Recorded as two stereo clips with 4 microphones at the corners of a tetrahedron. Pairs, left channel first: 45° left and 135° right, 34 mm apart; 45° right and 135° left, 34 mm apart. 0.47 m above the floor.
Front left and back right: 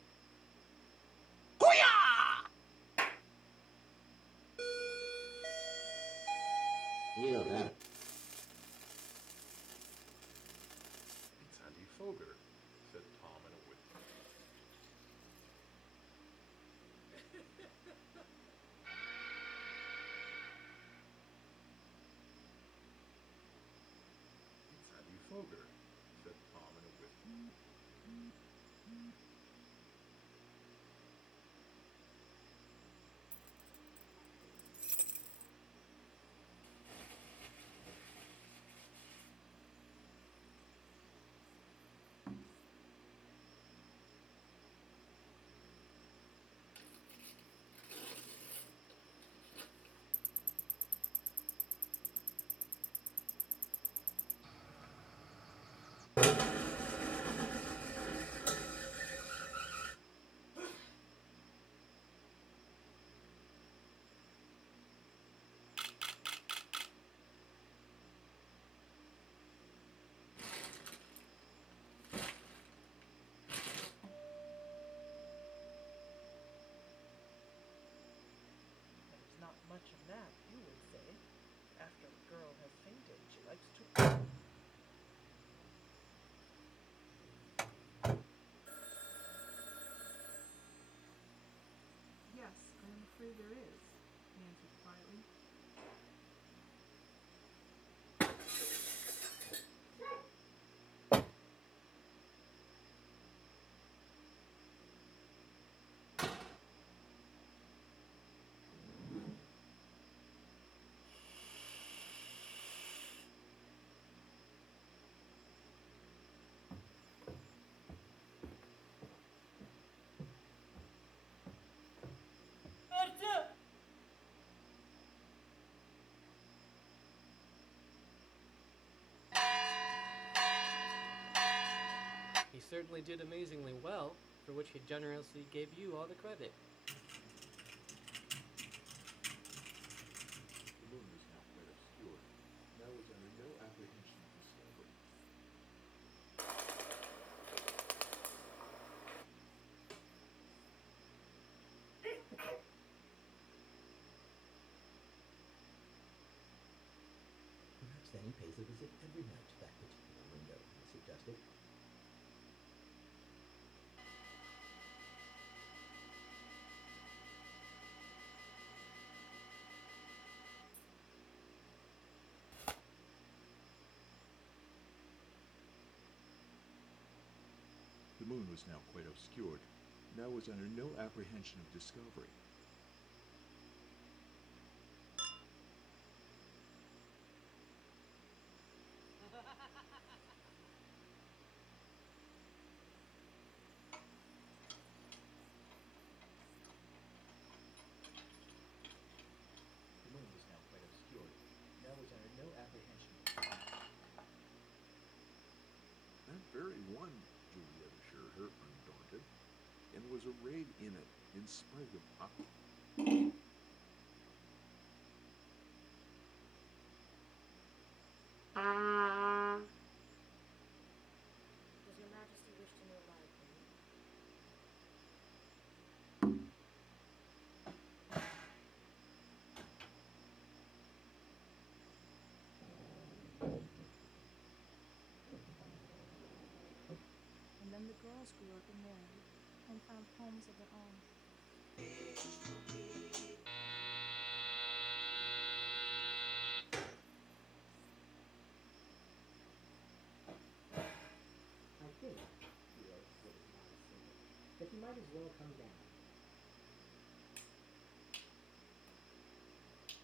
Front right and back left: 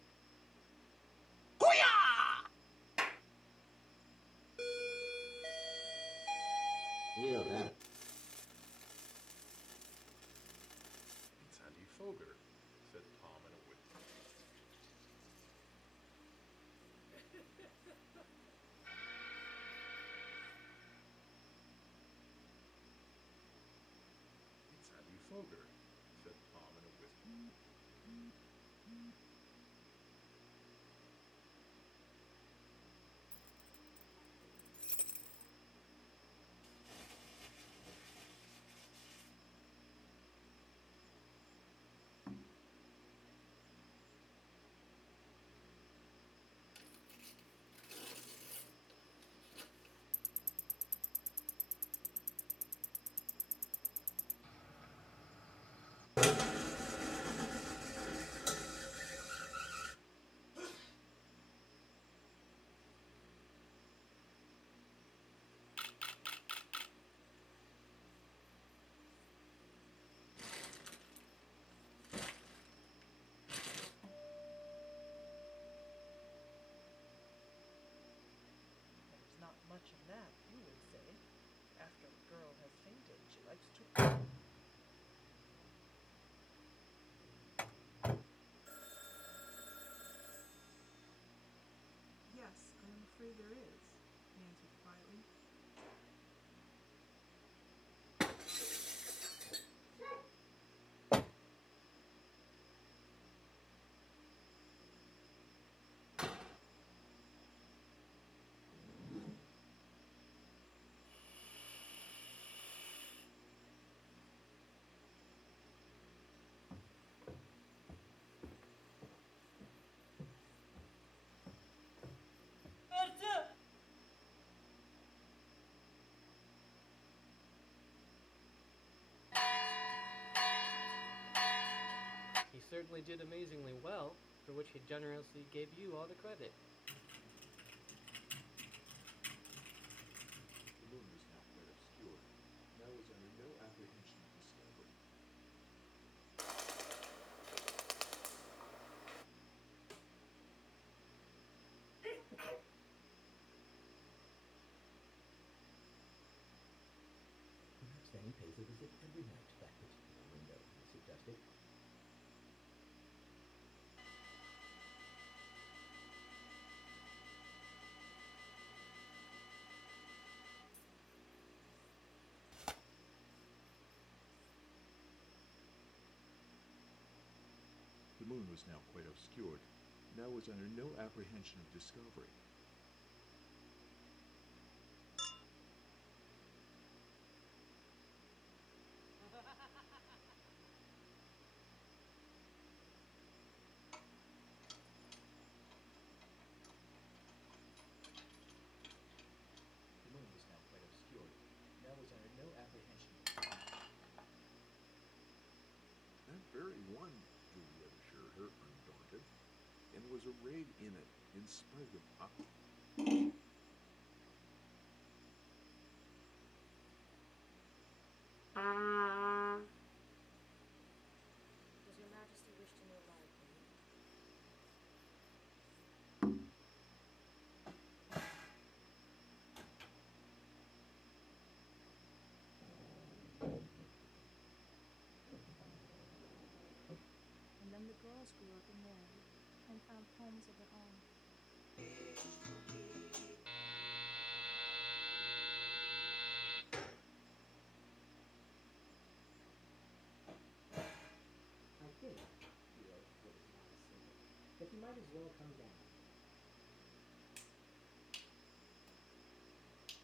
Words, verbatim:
Booyah! Heel that. It's Andy Foger, said Tom in a whisper. It's Andy Foger, said Tom in a whisper. Not much in that, you would say. After a girl has fainted, she likes to... Yes, I'm afraid there is, he answered quietly. He certainly did amazingly well, for which he generously gave you all the credit. The moon was now quite obscured. Now was under no apprehension of discovery. Perhaps then he pays a visit every night to that particular window, he suggested. The moon was now quite obscured. Now was under no apprehension of discovery. The moon was now quite obscured. Now was under no apprehension. That very one, Juliet assured her, undaunted, and was arrayed in it in spite of Aqua. Does your Majesty wish to know my opinion? And then the girls grew up and married, and found homes of their own. I think, he wrote with his eyes single, that he might as well come down.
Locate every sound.
1.6 s a shout: 10° left, 0.7 m
3.0 s a clap: 70° left, 2.5 m
4.6 s a doorbell: 85° left, 1.3 m
7.8 s frying: straight ahead, 1.5 m
11.4 s a man speaking: 70° left, 1.8 m
13.8 s a crack: 25° left, 8 m
17.1 s a giggle: 20° right, 4.5 m
18.8 s an alarm: 15° right, 6 m
24.7 s a man speaking: 40° left, 5 m
27.2 s a phone buzzing: 50° left, 4.5 m
33.3 s keys jangling: 85° right, 0.5 m
36.6 s crumpling: 45° left, 9 m
42.3 s knocking: 15° right, 1.9 m
46.8 s tearing paper: 35° left, 7 m
50.1 s ticking: 60° left, 0.8 m
54.4 s a bird: 35° right, 2.5 m
56.2 s a drill: 50° left, 1.8 m
60.5 s a sneeze: 40° left, 4.5 m
65.8 s a camera shutter: 65° right, 1.0 m
70.4 s crumpling: 20° left, 4.5 m
74.0 s a guitar: 50° left, 4.5 m
79.1 s a woman speaking: 75° left, 1.8 m
84.0 s a door slam: 30° right, 2.0 m
88.7 s a phone ringing: 35° left, 8 m
92.3 s a woman speaking: 60° left, 4.5 m
95.8 s a gunshot: 45° left, 9 m
98.2 s breaking glass: 60° left, 3.5 m
101.1 s a door slam: 10° left, 1.2 m
106.2 s a door slam: 130° left, 0.8 m
108.7 s a whoosh: 30° left, 2.5 m
111.0 s a hiss: 10° right, 0.8 m
116.7 s footsteps: 75° left, 2.5 m; by 122.8 s 5° right, 3 m
122.9 s a scream: 10° left, 2.5 m
129.3 s a bell: 75° right, 0.7 m
132.5 s a man speaking: 60° right, 0.9 m
136.9 s typing on a keyboard: 30° right, 4.5 m
140.8 s a man speaking: 30° left, 9.5 m
146.4 s a bird: 35° left, 0.6 m
149.9 s a snare drum: 30° left, 1.4 m
152.0 s a sneeze: 25° left, 6.5 m
157.8 s a man speaking: 25° right, 1.7 m
164.0 s an alarm: 25° left, 8.5 m
170.7 s keys jangling: 20° left, 7 m
172.5 s tearing paper: 70° left, 1.0 m
178.2 s a man speaking: 100° left, 0.8 m
185.2 s a clink: 110° right, 0.6 m
189.2 s laughter: 120° left, 1.3 m
193.9 s keys jangling: 30° left, 9.5 m
200.0 s a man speaking: 20° left, 9.5 m
203.3 s dishes clattering: 60° left, 2 m
206.3 s a man speaking: 95° left, 0.9 m
212.4 s scissors: 35° left, 8.5 m
218.6 s a trumpet: 65° right, 1.2 m
221.8 s a woman speaking: 40° left, 9.5 m
226.2 s knocking: 120° left, 0.8 m
227.7 s a cupboard door: 40° left, 0.5 m
232.6 s a sliding door: 25° left, 8 m
237.6 s a woman speaking: 115° left, 0.7 m
241.8 s a guitar: 10° right, 5 m
243.5 s a buzzer: 95° left, 1.6 m
246.7 s a gunshot: 40° right, 1.0 m
250.3 s a cupboard door: 55° left, 9 m
251.8 s a man speaking: 50° left, 9.5 m
257.4 s a finger snap: 45° left, 9.5 m